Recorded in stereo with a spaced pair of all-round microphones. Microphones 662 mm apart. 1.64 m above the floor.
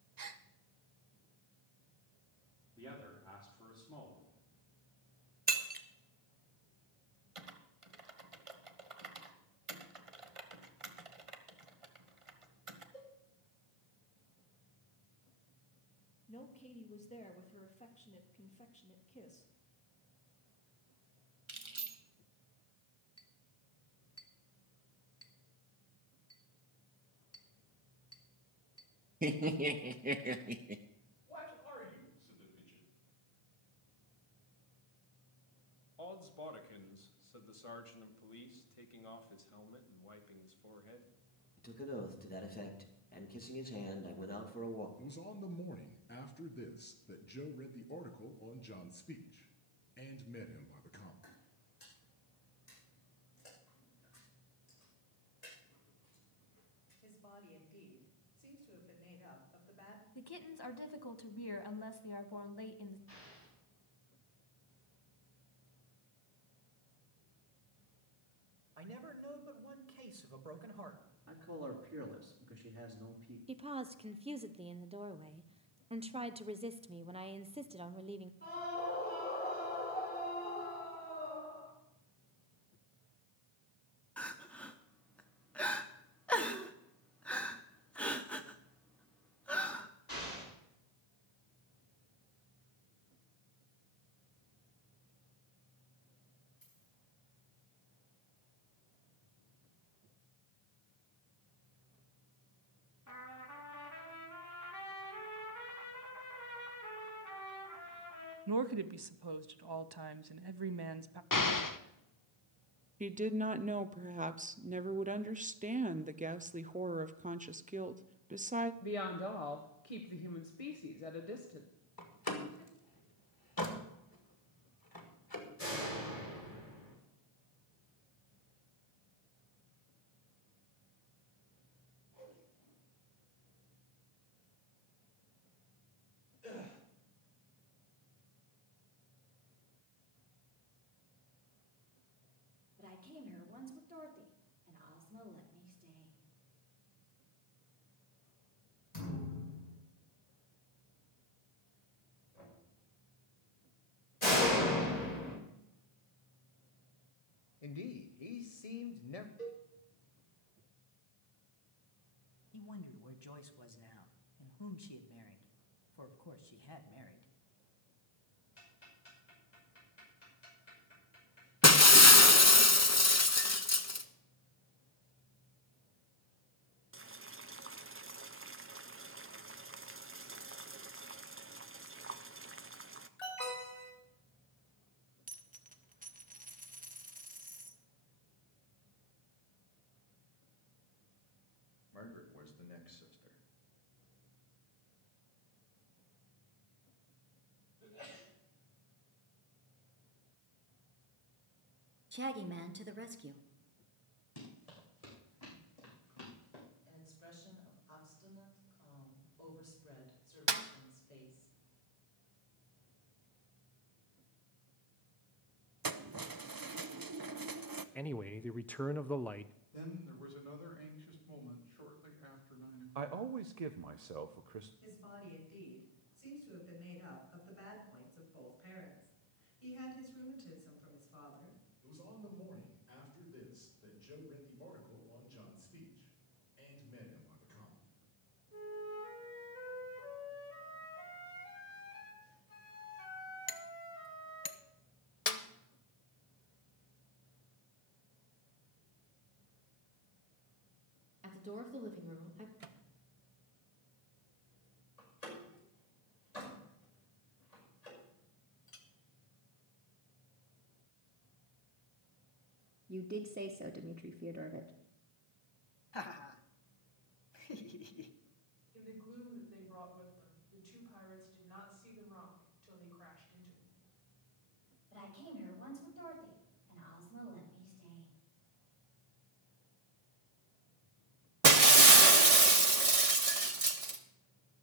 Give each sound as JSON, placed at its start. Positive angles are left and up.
{"t": 0.2, "sound": "a gasp", "side_deg": -80, "distance_m": 1.0}
{"t": 2.7, "sound": "a man speaking", "side_deg": 5, "distance_m": 3.5}
{"t": 5.5, "sound": "breaking glass", "side_deg": -15, "distance_m": 1.4}
{"t": 7.3, "sound": "typing on a keyboard", "side_deg": -50, "distance_m": 1.4}
{"t": 12.9, "sound": "a cowbell", "side_deg": 80, "distance_m": 7.5}
{"t": 16.3, "sound": "a woman speaking", "side_deg": 10, "distance_m": 2.5}
{"t": 21.5, "sound": "keys jangling", "side_deg": -45, "distance_m": 1.3}
{"t": 23.2, "sound": "a clink", "side_deg": 20, "distance_m": 1.4}
{"t": 29.2, "sound": "laughter", "side_deg": -15, "distance_m": 0.8}
{"t": 31.3, "sound": "a man speaking", "side_deg": 80, "distance_m": 8.0}
{"t": 36.0, "sound": "a man speaking", "side_deg": 50, "distance_m": 1.9}
{"t": 41.6, "sound": "a man speaking", "side_deg": 15, "distance_m": 2.5}
{"t": 45.0, "sound": "a man speaking", "side_deg": 15, "distance_m": 1.4}
{"t": 51.2, "sound": "footsteps", "side_deg": 75, "distance_m": 6.0}
{"t": 57.0, "sound": "a woman speaking", "side_deg": 80, "distance_m": 4.5}
{"t": 60.1, "sound": "a woman speaking", "side_deg": 35, "distance_m": 1.5}
{"t": 63.1, "sound": "an explosion", "side_deg": 65, "distance_m": 9.0}
{"t": 68.8, "sound": "a man speaking", "side_deg": -65, "distance_m": 1.7}
{"t": 71.3, "sound": "a man speaking", "side_deg": -20, "distance_m": 3.0}
{"t": 73.5, "sound": "a woman speaking", "side_deg": -10, "distance_m": 0.9}
{"t": 78.4, "sound": "a scream", "side_deg": 15, "distance_m": 4.5}
{"t": 84.2, "sound": "crying", "side_deg": 0, "distance_m": 1.0}
{"t": 90.1, "sound": "an explosion", "side_deg": 85, "distance_m": 10.0}
{"t": 96.6, "sound": "a dropped coin", "side_deg": 85, "distance_m": 9.5}
{"t": 103.1, "sound": "a trumpet", "side_deg": 25, "distance_m": 2.5}
{"t": 108.5, "sound": "a woman speaking", "side_deg": -40, "distance_m": 0.7}
{"t": 111.3, "sound": "an explosion", "side_deg": 30, "distance_m": 0.8}
{"t": 113.0, "sound": "a woman speaking", "side_deg": -10, "distance_m": 0.7}
{"t": 118.8, "sound": "a woman speaking", "side_deg": 55, "distance_m": 1.3}
{"t": 122.0, "sound": "a door slam", "side_deg": 30, "distance_m": 2.0}
{"t": 125.6, "sound": "a door slam", "side_deg": 65, "distance_m": 5.5}
{"t": 132.1, "sound": "a whoosh", "side_deg": 45, "distance_m": 5.5}
{"t": 136.4, "sound": "a gasp", "side_deg": 90, "distance_m": 7.5}
{"t": 142.8, "sound": "a woman speaking", "side_deg": -15, "distance_m": 3.5}
{"t": 148.9, "sound": "a thud", "side_deg": 80, "distance_m": 6.0}
{"t": 152.3, "sound": "knocking", "side_deg": 75, "distance_m": 6.5}
{"t": 154.2, "sound": "a door slam", "side_deg": 75, "distance_m": 6.0}
{"t": 157.6, "sound": "a man speaking", "side_deg": 60, "distance_m": 1.0}
{"t": 159.4, "sound": "a cowbell", "side_deg": 80, "distance_m": 5.0}
{"t": 162.5, "sound": "a man speaking", "side_deg": 40, "distance_m": 1.5}
{"t": 168.6, "sound": "ticking", "side_deg": 85, "distance_m": 5.5}
{"t": 171.6, "sound": "breaking glass", "side_deg": 25, "distance_m": 0.8}
{"t": 176.9, "sound": "boiling", "side_deg": -20, "distance_m": 0.5}
{"t": 183.2, "sound": "an alarm", "side_deg": 50, "distance_m": 5.0}
{"t": 185.3, "sound": "a dropped coin", "side_deg": -10, "distance_m": 1.1}
{"t": 191.9, "sound": "a man speaking", "side_deg": 60, "distance_m": 2.5}
{"t": 197.8, "sound": "a sneeze", "side_deg": 70, "distance_m": 9.5}
{"t": 202.1, "sound": "a woman speaking", "side_deg": -15, "distance_m": 1.4}
{"t": 204.4, "sound": "running footsteps", "side_deg": 65, "distance_m": 6.0}
{"t": 206.8, "sound": "a woman speaking", "side_deg": 85, "distance_m": 5.5}
{"t": 210.5, "sound": "a snare drum", "side_deg": -40, "distance_m": 0.9}
{"t": 215.8, "sound": "keys jangling", "side_deg": -35, "distance_m": 0.6}
{"t": 217.9, "sound": "a man speaking", "side_deg": 5, "distance_m": 0.5}
{"t": 219.7, "sound": "a man speaking", "side_deg": 55, "distance_m": 3.5}
{"t": 222.9, "sound": "a man speaking", "side_deg": -70, "distance_m": 0.7}
{"t": 224.8, "sound": "a woman speaking", "side_deg": 55, "distance_m": 7.5}
{"t": 231.8, "sound": "a man speaking", "side_deg": 75, "distance_m": 6.5}
{"t": 238.5, "sound": "a flute", "side_deg": 70, "distance_m": 6.0}
{"t": 243.5, "sound": "hammering", "side_deg": 35, "distance_m": 0.8}
{"t": 245.3, "sound": "a snare drum", "side_deg": 65, "distance_m": 1.0}
{"t": 251.2, "sound": "a woman speaking", "side_deg": -10, "distance_m": 3.0}
{"t": 252.6, "sound": "a microwave", "side_deg": -60, "distance_m": 0.9}
{"t": 255.0, "sound": "a door slam", "side_deg": 75, "distance_m": 6.0}
{"t": 258.7, "sound": "a clink", "side_deg": 50, "distance_m": 1.5}
{"t": 262.9, "sound": "a woman speaking", "side_deg": -15, "distance_m": 1.0}
{"t": 265.9, "sound": "laughter", "side_deg": 40, "distance_m": 1.2}
{"t": 268.7, "sound": "a woman speaking", "side_deg": 70, "distance_m": 9.0}
{"t": 274.9, "sound": "a woman speaking", "side_deg": 75, "distance_m": 10.0}
{"t": 281.4, "sound": "breaking glass", "side_deg": -60, "distance_m": 1.4}